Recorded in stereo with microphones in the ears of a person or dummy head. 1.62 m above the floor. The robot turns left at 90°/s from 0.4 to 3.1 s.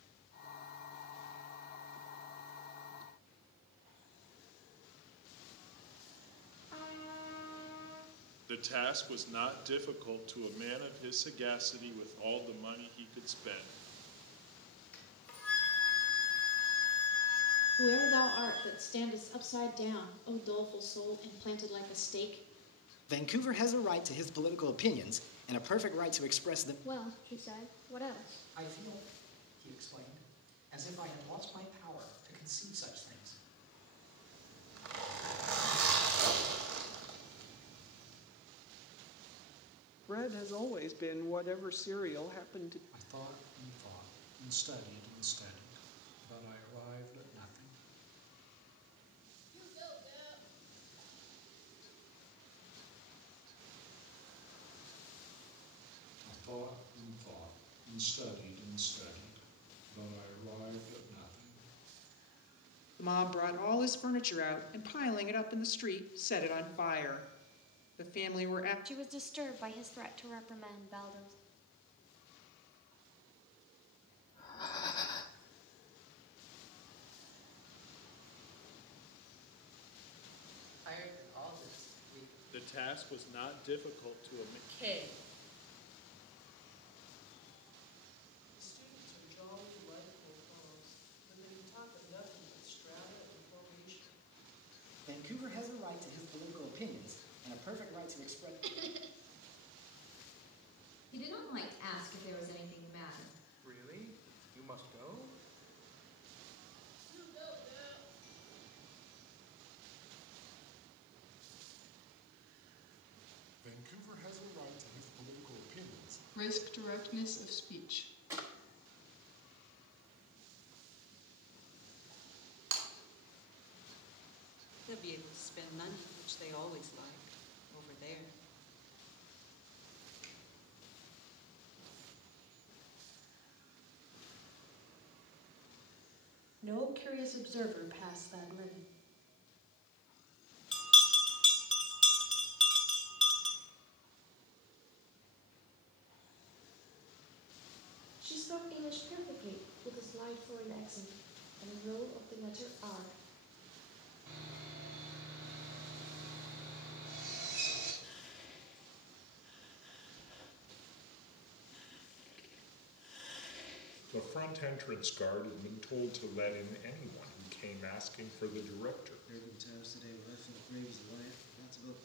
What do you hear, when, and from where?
6.7 s a trumpet: 25° left (ahead or behind), 2.0 m
8.5 s a man speaking: 65° right (ahead or behind), 0.8 m
14.9 s a flute: 10° left (ahead or behind), 2.5 m
17.8 s a woman speaking: 65° left (ahead or behind), 0.8 m
23.1 s a man speaking: 75° left (ahead or behind), 0.6 m
26.8 s a woman speaking: 15° left (ahead or behind), 0.6 m
28.5 s a man speaking: 70° right (ahead or behind), 3.5 m
34.3 s a zipper: 85° right, 2.5 m
40.1 s a woman speaking: 15° left (ahead or behind), 0.5 m
42.9 s a man speaking: 85° right, 1.7 m
49.5 s a child speaking: 20° right (ahead or behind), 3.5 m
56.2 s a man speaking: 50° right (ahead or behind), 4.5 m
63.0 s a woman speaking: 50° left (ahead or behind), 0.9 m
68.8 s a woman speaking: 5° right (ahead or behind), 0.8 m
74.3 s breathing: 25° left (ahead or behind), 0.7 m
80.8 s a man speaking: 85° right, 3.5 m
82.5 s a man speaking: 30° left (ahead or behind), 0.6 m
84.7 s a woman speaking: 10° right (ahead or behind), 1.4 m
88.6 s a woman speaking: 25° left (ahead or behind), 5.5 m
95.0 s a man speaking: 20° right (ahead or behind), 2.5 m
98.6 s laughter: 65° right (ahead or behind), 1.1 m
101.1 s a woman speaking: 55° left (ahead or behind), 1.9 m
103.6 s a man speaking: 15° right (ahead or behind), 1.9 m
107.1 s a child speaking: 70° right (ahead or behind), 3 m
113.6 s a man speaking: 60° right (ahead or behind), 1.4 m
116.3 s a woman speaking: 55° left (ahead or behind), 2 m
118.3 s a drawer: 10° right (ahead or behind), 1.1 m
122.7 s breaking glass: 60° right (ahead or behind), 3 m
124.9 s a woman speaking: 45° left (ahead or behind), 1.2 m
130.2 s a finger snap: 75° right (ahead or behind), 1.9 m
136.6 s a woman speaking: 45° right (ahead or behind), 2.0 m
140.7 s a bell: centre (ahead or behind), 1.3 m
148.2 s a woman speaking: 10° right (ahead or behind), 1.4 m
154.3 s sawing: 60° right (ahead or behind), 2.5 m
158.0 s whispering: centre (ahead or behind), 1.1 m
164.1 s a man speaking: 65° left (ahead or behind), 1.9 m
169.3 s a man speaking: 55° left (ahead or behind), 3 m